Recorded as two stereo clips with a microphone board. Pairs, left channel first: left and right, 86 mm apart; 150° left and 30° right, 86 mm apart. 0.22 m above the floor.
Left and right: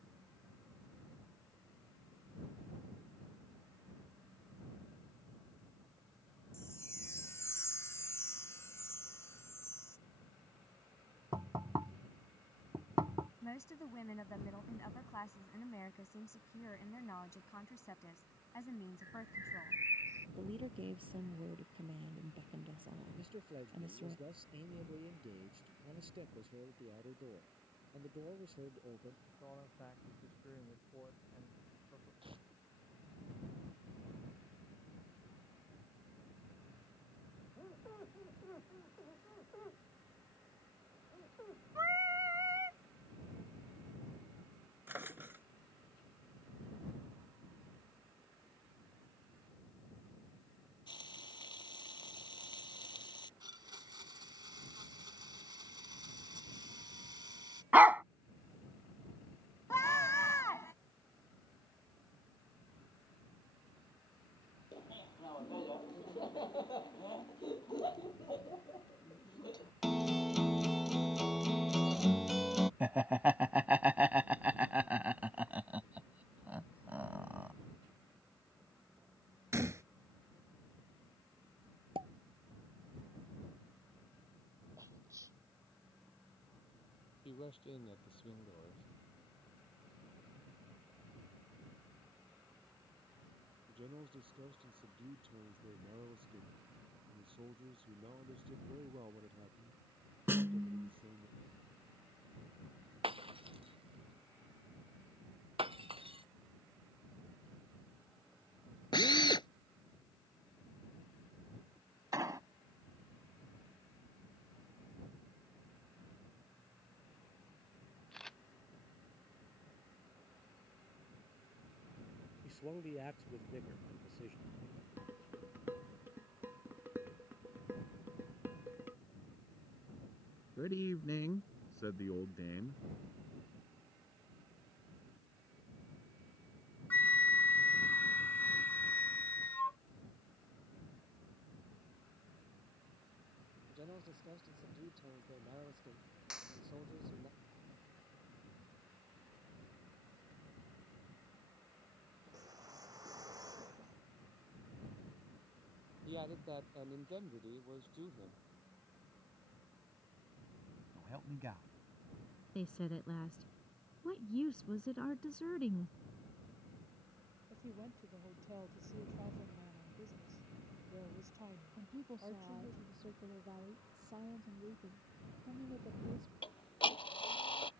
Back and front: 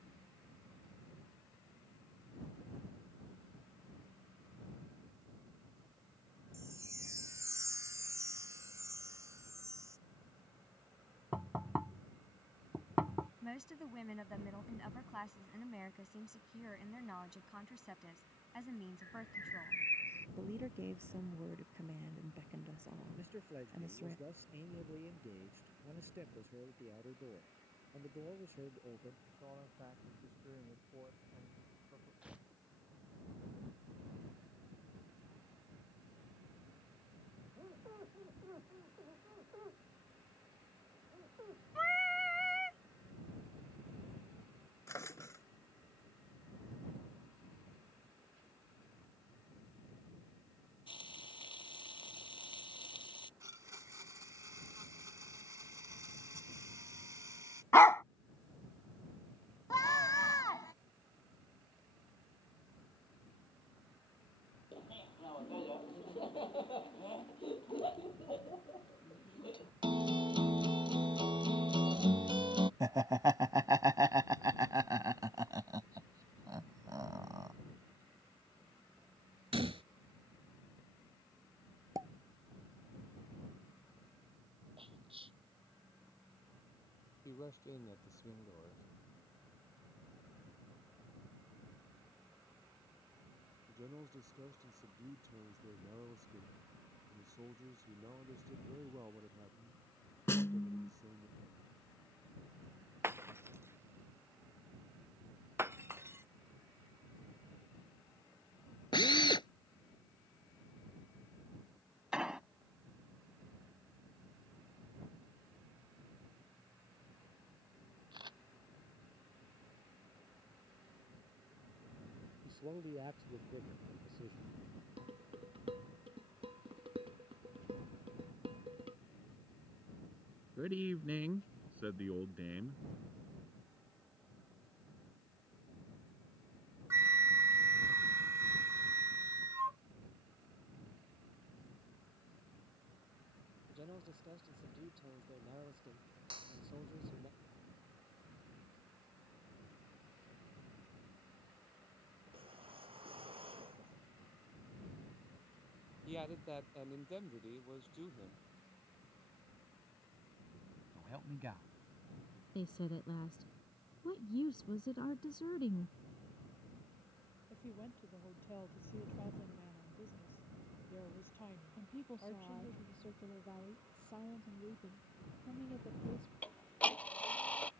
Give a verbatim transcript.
Most of the women of the middle and upper classes in America seem secure in their knowledge of contraceptives as a means of birth control. The leader gave some word of command and beckoned us all. Mister Fledgeby was thus amiably engaged when a step was heard at the outer door, and the door was heard to open. All, in fact, is just hearing reports and... He rushed in at the swing doors. The generals discussed in subdued tones their narrow escape, and the soldiers, who now understood very well what had happened, talked of it in the same way. He swung the axe with vigor and precision. "Good evening," said the old dame. The generals discussed in subdued tones their narrow escape, and the soldiers who... He added that an indemnity was due him. "So help me God," they said at last. What use was it our deserting? As he went to the hotel to see a traveling man on business, there was Tiny. And people saw us in the circular valley, silent and weeping, coming at the pace...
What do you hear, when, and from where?
6.5 s a chime: 30° left
11.3 s knocking: 95° right
13.4 s a woman speaking: 50° left
19.0 s a bird: 145° right
20.4 s a woman speaking: 90° right
23.2 s a man speaking: 95° right
29.3 s a man speaking: 20° left
32.2 s tearing paper: 105° right
37.6 s a squeak: 20° left
41.8 s singing: 125° right
44.9 s a drawer: 155° right
50.9 s frying: 125° left
53.4 s a blender: 75° right
57.7 s a dog barking: 155° right
59.7 s a scream: 130° left
64.7 s laughter: 130° left
69.8 s a guitar: straight ahead
72.8 s laughter: 25° right
79.5 s a gunshot: 30° right
82.0 s a pop: 80° right
84.8 s whispering: 35° right
87.2 s a man speaking: 100° left
93.7 s a man speaking: 80° right
100.3 s a snare drum: 150° right
103.0 s breaking glass: 95° right
108.9 s a drill: 120° left
112.1 s an explosion: 105° right
118.1 s a camera shutter: 5° left
122.4 s a man speaking: straight ahead
125.0 s dishes clattering: 20° right
130.6 s a man speaking: 40° left
136.9 s a flute: 25° left
143.7 s a man speaking: 55° right
146.3 s a clap: 5° right
152.3 s a whoosh: 40° right
156.1 s a man speaking: 125° right
160.9 s a man speaking: 75° right
162.6 s a woman speaking: 170° left
167.5 s a woman speaking: 145° right
171.8 s a woman speaking: 130° right
176.4 s ticking: 75° left